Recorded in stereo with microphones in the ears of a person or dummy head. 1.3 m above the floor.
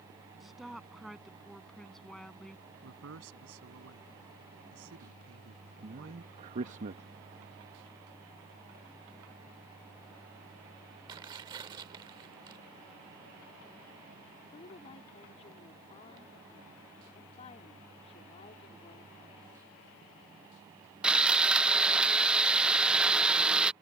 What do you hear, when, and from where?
0.4 s a woman speaking: 5° right (ahead or behind); by 2.6 s centre (ahead or behind)
2.8 s a man speaking: 80° right
5.8 s a man speaking: 35° right (ahead or behind)
11.1 s tearing paper: 30° right (ahead or behind)
14.5 s a woman speaking: 35° left (ahead or behind)
21.0 s sawing: 10° right (ahead or behind)